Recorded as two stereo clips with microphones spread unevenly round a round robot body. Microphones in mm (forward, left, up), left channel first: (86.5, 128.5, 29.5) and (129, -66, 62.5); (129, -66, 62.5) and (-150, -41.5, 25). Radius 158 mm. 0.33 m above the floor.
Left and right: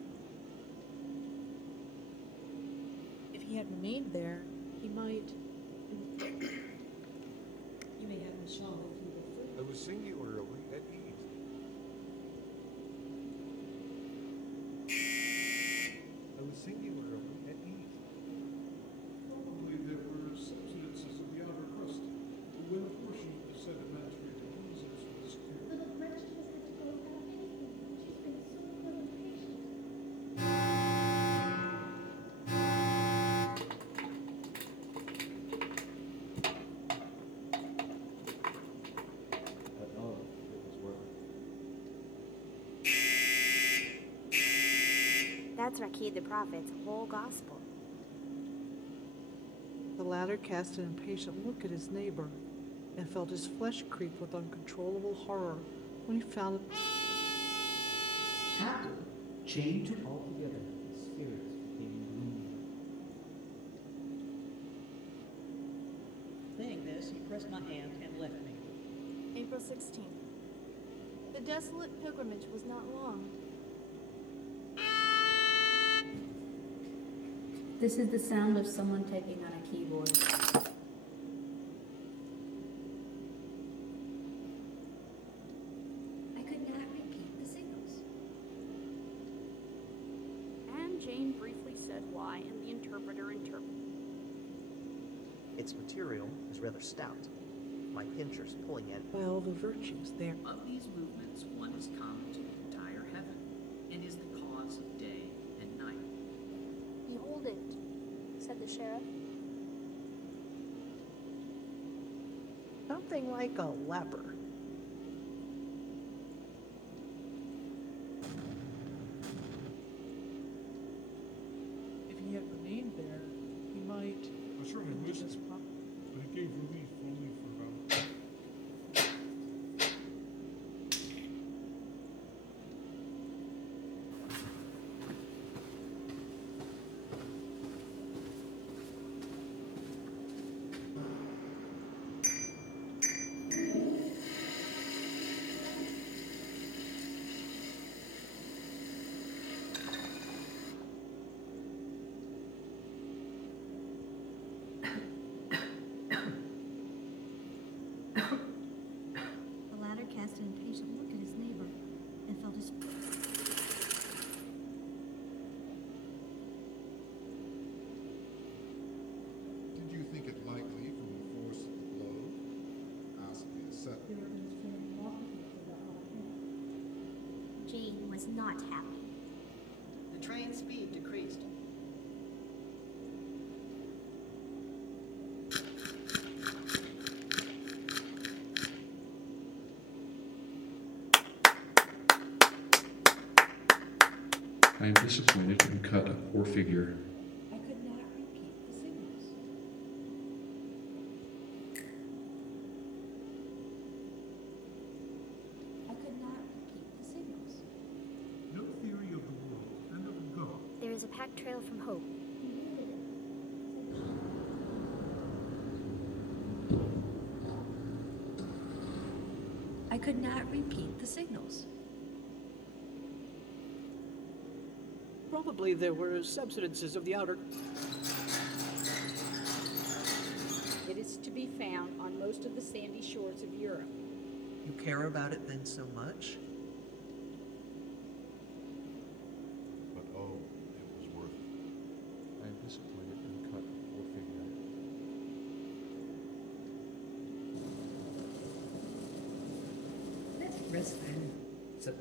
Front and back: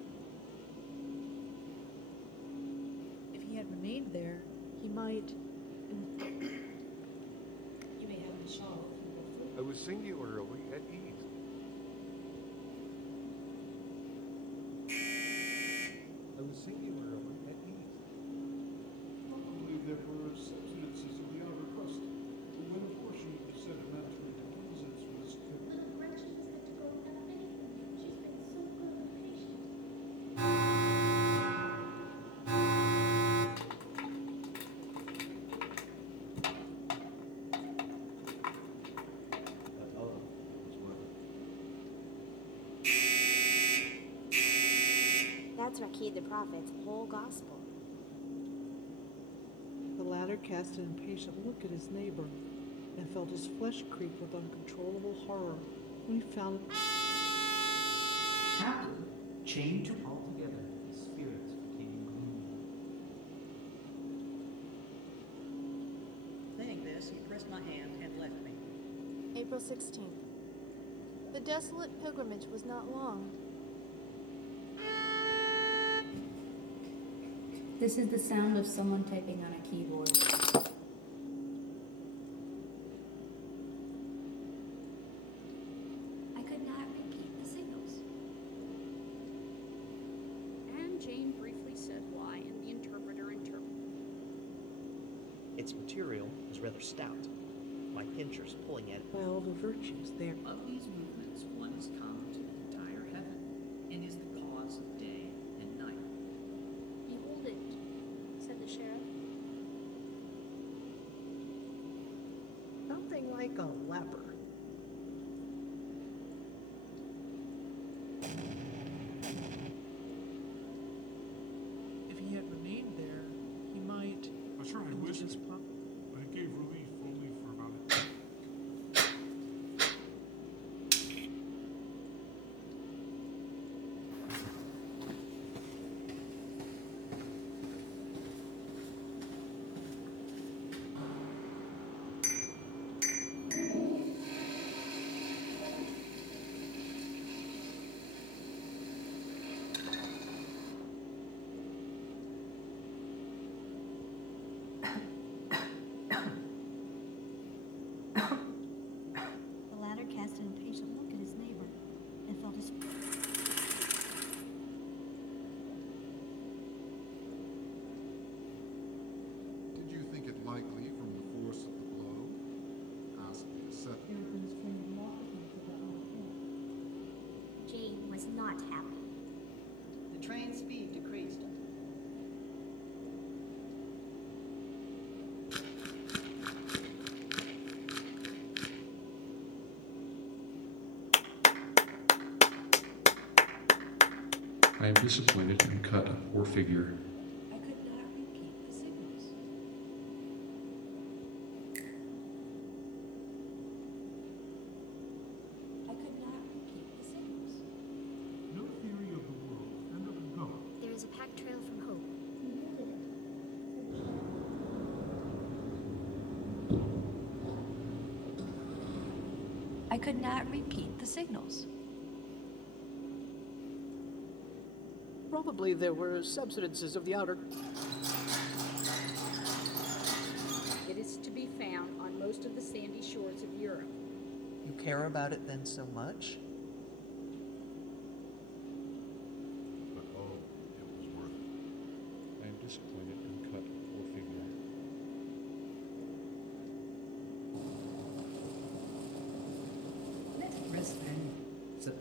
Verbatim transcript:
If he had remained there, he might... You may have a shawl if you prefer. I was singularly at ease. I was singularly at ease. Probably there were substances in the outer crust. When a portion of the sedimentary deposits was cleared. Little Gretchen isn't to go without anything. She's been super patient. That's Rakid the Prophet's whole gospel. The latter cast an impatient look at his neighbor and felt his flesh creep with uncontrollable horror when he found it. Captain, chained to altogether, the spirits became gloomy. Saying this, he pressed my hand and left me. April sixteenth. The desolate pilgrimage was not long. This is the sound of someone typing on a keyboard. I could not repeat the signals. And Jane briefly said why, and the interpreter interpreted. Its material is rather stout. My pincher's pulling at well, the virtues there. Of these movements, one is common to the dire heaven, and is the cause of day and night. Behold it, said the sheriff. Something like a leper. If he had remained there, he might... I certainly wish it, but it gave relief only for about a... Jane was not happy. The train's speed decreased. I am disappointed and cut a poor figure. I could not repeat the signals. I could not repeat the signals. No theory of the world and of God. There is a packed trail from hope. I could not repeat the signals. Probably there were subsidences of the outer. It is to be found on most of the sandy shores of Europe. You care about it then so much? But oh, it was worth it. I am disappointed and cut or figure. Let's risk then.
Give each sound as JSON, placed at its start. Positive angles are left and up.
{"t": 3.3, "sound": "a woman speaking", "azimuth_deg": 60, "distance_m": 1.9}
{"t": 6.2, "sound": "throat clearing", "azimuth_deg": 90, "distance_m": 2.5}
{"t": 8.0, "sound": "a woman speaking", "azimuth_deg": 145, "distance_m": 8.5}
{"t": 9.6, "sound": "a man speaking", "azimuth_deg": -120, "distance_m": 1.0}
{"t": 14.9, "sound": "an alarm", "azimuth_deg": 100, "distance_m": 2.0}
{"t": 16.4, "sound": "a man speaking", "azimuth_deg": 115, "distance_m": 1.8}
{"t": 19.3, "sound": "a man speaking", "azimuth_deg": 140, "distance_m": 9.0}
{"t": 25.7, "sound": "a woman speaking", "azimuth_deg": 150, "distance_m": 5.0}
{"t": 30.4, "sound": "an alarm", "azimuth_deg": 155, "distance_m": 5.0}
{"t": 33.6, "sound": "a rattle", "azimuth_deg": -30, "distance_m": 2.5}
{"t": 39.8, "sound": "a man speaking", "azimuth_deg": -170, "distance_m": 8.0}
{"t": 42.8, "sound": "an alarm", "azimuth_deg": 145, "distance_m": 5.0}
{"t": 45.6, "sound": "a woman speaking", "azimuth_deg": 65, "distance_m": 0.8}
{"t": 50.0, "sound": "a woman speaking", "azimuth_deg": 35, "distance_m": 0.9}
{"t": 56.7, "sound": "a trumpet", "azimuth_deg": 175, "distance_m": 5.0}
{"t": 58.5, "sound": "a man speaking", "azimuth_deg": -165, "distance_m": 9.0}
{"t": 60.0, "sound": "a man speaking", "azimuth_deg": 175, "distance_m": 4.0}
{"t": 66.6, "sound": "a man speaking", "azimuth_deg": -135, "distance_m": 7.0}
{"t": 69.3, "sound": "a woman speaking", "azimuth_deg": -135, "distance_m": 1.0}
{"t": 74.8, "sound": "a violin", "azimuth_deg": 95, "distance_m": 0.7}
{"t": 76.1, "sound": "typing on a keyboard", "azimuth_deg": -125, "distance_m": 3.5}
{"t": 80.1, "sound": "breaking glass", "azimuth_deg": -80, "distance_m": 0.7}
{"t": 86.3, "sound": "a woman speaking", "azimuth_deg": 155, "distance_m": 6.0}
{"t": 90.7, "sound": "a woman speaking", "azimuth_deg": 15, "distance_m": 1.0}
{"t": 95.6, "sound": "a man speaking", "azimuth_deg": 145, "distance_m": 1.2}
{"t": 99.1, "sound": "a woman speaking", "azimuth_deg": -50, "distance_m": 1.2}
{"t": 100.4, "sound": "a man speaking", "azimuth_deg": 115, "distance_m": 4.0}
{"t": 107.1, "sound": "a woman speaking", "azimuth_deg": 45, "distance_m": 1.8}
{"t": 112.9, "sound": "a woman speaking", "azimuth_deg": 30, "distance_m": 1.0}
{"t": 118.2, "sound": "an explosion", "azimuth_deg": -120, "distance_m": 0.7}
{"t": 122.1, "sound": "a woman speaking", "azimuth_deg": -175, "distance_m": 1.4}
{"t": 124.6, "sound": "a man speaking", "azimuth_deg": 155, "distance_m": 3.0}
{"t": 127.9, "sound": "a whoosh", "azimuth_deg": 140, "distance_m": 1.1}
{"t": 130.9, "sound": "frying", "azimuth_deg": -170, "distance_m": 1.2}
{"t": 134.1, "sound": "footsteps", "azimuth_deg": -100, "distance_m": 3.5}
{"t": 140.9, "sound": "a bicycle bell", "azimuth_deg": 165, "distance_m": 9.0}
{"t": 143.4, "sound": "a toilet flushing", "azimuth_deg": 100, "distance_m": 5.0}
{"t": 149.7, "sound": "dishes clattering", "azimuth_deg": -130, "distance_m": 10.0}
{"t": 154.8, "sound": "a cough", "azimuth_deg": -110, "distance_m": 3.0}
{"t": 159.7, "sound": "a woman speaking", "azimuth_deg": -75, "distance_m": 3.0}
{"t": 162.8, "sound": "a bird", "azimuth_deg": -105, "distance_m": 5.5}
{"t": 169.8, "sound": "a man speaking", "azimuth_deg": 150, "distance_m": 3.5}
{"t": 174.1, "sound": "a woman speaking", "azimuth_deg": -125, "distance_m": 7.0}
{"t": 177.6, "sound": "a woman speaking", "azimuth_deg": 125, "distance_m": 3.0}
{"t": 180.1, "sound": "a man speaking", "azimuth_deg": 110, "distance_m": 4.0}
{"t": 185.5, "sound": "crumpling", "azimuth_deg": 85, "distance_m": 3.5}
{"t": 191.1, "sound": "a clap", "azimuth_deg": 40, "distance_m": 0.6}
{"t": 194.8, "sound": "a man speaking", "azimuth_deg": 145, "distance_m": 5.5}
{"t": 197.5, "sound": "a woman speaking", "azimuth_deg": -145, "distance_m": 8.0}
{"t": 201.7, "sound": "a finger snap", "azimuth_deg": 150, "distance_m": 4.5}
{"t": 205.9, "sound": "a woman speaking", "azimuth_deg": -135, "distance_m": 9.5}
{"t": 208.5, "sound": "a man speaking", "azimuth_deg": 95, "distance_m": 4.5}
{"t": 210.8, "sound": "a woman speaking", "azimuth_deg": 30, "distance_m": 1.2}
{"t": 212.4, "sound": "a woman speaking", "azimuth_deg": 125, "distance_m": 7.0}
{"t": 213.9, "sound": "a door slam", "azimuth_deg": 105, "distance_m": 9.0}
{"t": 219.9, "sound": "a woman speaking", "azimuth_deg": -100, "distance_m": 3.0}
{"t": 225.3, "sound": "a man speaking", "azimuth_deg": -75, "distance_m": 0.9}
{"t": 227.5, "sound": "cutlery clinking", "azimuth_deg": 155, "distance_m": 10.0}
{"t": 230.9, "sound": "a woman speaking", "azimuth_deg": -45, "distance_m": 1.0}
{"t": 234.7, "sound": "a woman speaking", "azimuth_deg": -80, "distance_m": 2.0}
{"t": 239.9, "sound": "a man speaking", "azimuth_deg": -35, "distance_m": 3.0}
{"t": 242.4, "sound": "a man speaking", "azimuth_deg": -150, "distance_m": 1.2}
{"t": 247.5, "sound": "boiling", "azimuth_deg": 145, "distance_m": 8.0}
{"t": 250.3, "sound": "a man speaking", "azimuth_deg": 135, "distance_m": 5.0}